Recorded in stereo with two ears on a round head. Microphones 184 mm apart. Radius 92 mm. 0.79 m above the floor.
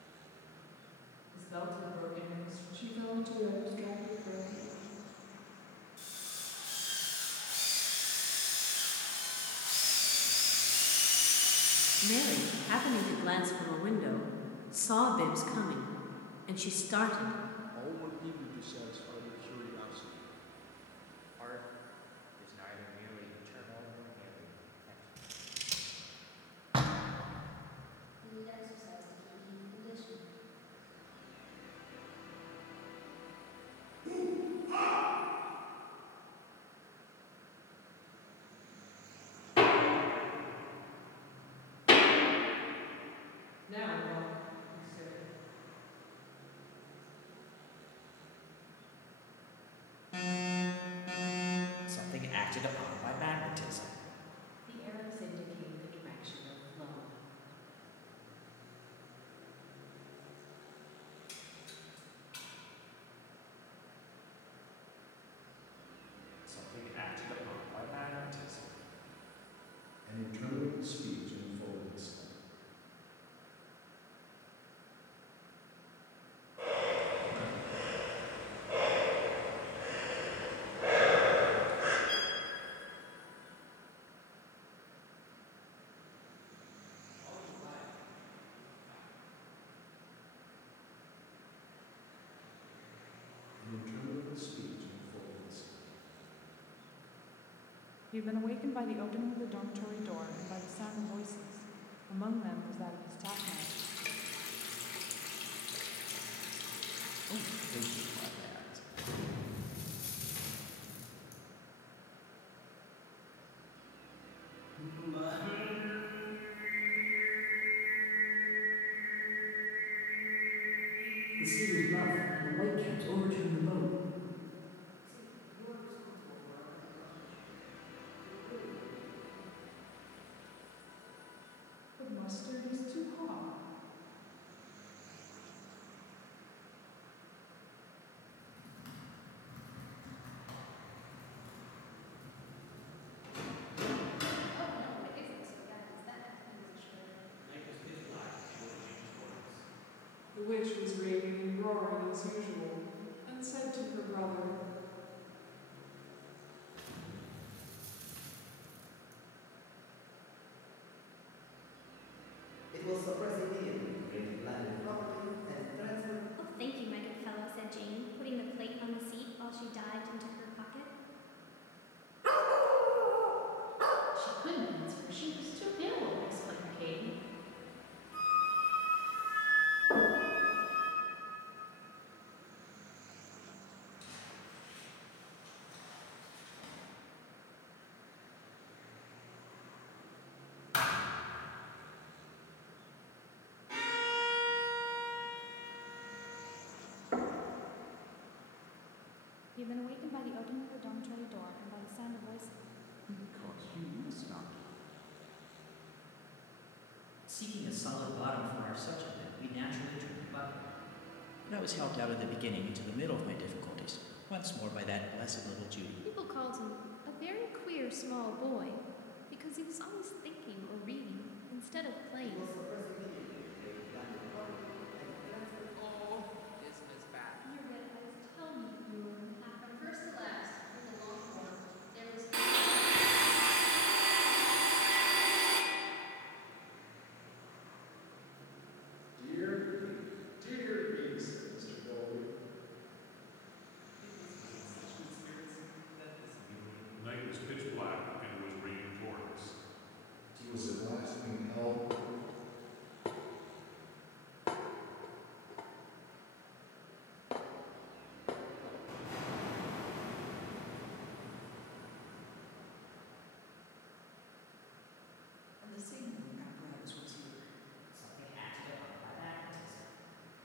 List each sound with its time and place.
1.3 s a woman speaking: 75° left (ahead or behind), 3 m; by 2.6 s 65° left (ahead or behind), 3 m
2.7 s a woman speaking: 60° right (ahead or behind), 1.1 m
6.0 s a drill: 65° left (ahead or behind), 2.5 m
12.0 s a woman speaking: 45° left (ahead or behind), 0.7 m
17.8 s a man speaking: 25° right (ahead or behind), 0.6 m
21.4 s a man speaking: 10° right (ahead or behind), 0.8 m
25.2 s scissors: 35° right (ahead or behind), 0.6 m
26.7 s knocking: 25° right (ahead or behind), 0.5 m
28.2 s a woman speaking: 30° left (ahead or behind), 2 m
34.0 s a shout: 45° right (ahead or behind), 0.9 m
39.6 s hammering: 25° left (ahead or behind), 1.1 m
43.7 s a woman speaking: 40° left (ahead or behind), 2 m
50.1 s an alarm: 30° left (ahead or behind), 1.7 m
51.9 s a man speaking: 40° left (ahead or behind), 0.8 m
54.7 s a woman speaking: 5° right (ahead or behind), 1.3 m
61.1 s a splash: 75° left (ahead or behind), 1.9 m
66.5 s a man speaking: 15° left (ahead or behind), 1.4 m
70.1 s a man speaking: 55° right (ahead or behind), 1.5 m
76.6 s breathing: 10° right (ahead or behind), 1.0 m
82.1 s a violin: 30° right (ahead or behind), 2 m
87.2 s a man speaking: 30° right (ahead or behind), 1.8 m
93.6 s a man speaking: 70° left (ahead or behind), 2.0 m
98.1 s a woman speaking: 5° left (ahead or behind), 0.6 m
103.2 s a running tap: 45° left (ahead or behind), 0.7 m
107.3 s a man speaking: 20° left (ahead or behind), 0.7 m
108.9 s an explosion: 45° left (ahead or behind), 1.0 m
114.8 s singing: 60° right (ahead or behind), 1.5 m
121.4 s a man speaking: 10° left (ahead or behind), 2 m
125.0 s a man speaking: 70° left (ahead or behind), 2.5 m
132.0 s a woman speaking: 50° left (ahead or behind), 1.7 m
138.2 s typing on a keyboard: 85° left, 2.5 m
143.2 s a rattle: 25° left (ahead or behind), 3 m
144.5 s a woman speaking: 35° left (ahead or behind), 1.7 m
147.4 s a man speaking: 35° right (ahead or behind), 2 m
150.3 s a woman speaking: 40° left (ahead or behind), 1.9 m
156.7 s an explosion: 70° right (ahead or behind), 0.8 m
162.7 s a man speaking: 30° left (ahead or behind), 3 m
166.4 s a woman speaking: 40° left (ahead or behind), 0.7 m
172.2 s a dog barking: 70° right (ahead or behind), 0.7 m
174.2 s a woman speaking: 25° right (ahead or behind), 1.2 m
178.1 s a flute: 60° left (ahead or behind), 2 m
179.9 s knocking: 25° left (ahead or behind), 1.6 m
184.0 s crumpling: 65° left (ahead or behind), 2.5 m
190.7 s a thud: 35° left (ahead or behind), 1.4 m
193.7 s a violin: 15° right (ahead or behind), 2 m
197.1 s knocking: 40° right (ahead or behind), 0.8 m
199.6 s a woman speaking: 25° left (ahead or behind), 0.5 m
203.1 s a man speaking: 15° right (ahead or behind), 0.7 m
207.3 s a man speaking: 55° left (ahead or behind), 1.4 m
211.5 s a man speaking: 45° left (ahead or behind), 0.7 m
216.1 s a woman speaking: 50° left (ahead or behind), 0.6 m
222.2 s a man speaking: 35° left (ahead or behind), 2.5 m
225.8 s a woman speaking: 50° left (ahead or behind), 0.7 m
227.4 s a woman speaking: 25° left (ahead or behind), 1.0 m
229.6 s a woman speaking: 5° right (ahead or behind), 2.5 m
232.3 s a blender: 65° right (ahead or behind), 0.7 m
239.2 s a woman speaking: 45° left (ahead or behind), 2.5 m
244.0 s a man speaking: 75° left (ahead or behind), 1.3 m
247.0 s a man speaking: 65° left (ahead or behind), 2.0 m
250.3 s a man speaking: 45° right (ahead or behind), 1.6 m
251.9 s dishes clattering: 30° left (ahead or behind), 0.5 m
258.9 s an explosion: 15° left (ahead or behind), 1.0 m
265.6 s a woman speaking: 15° left (ahead or behind), 1.6 m
267.9 s a man speaking: 70° left (ahead or behind), 2 m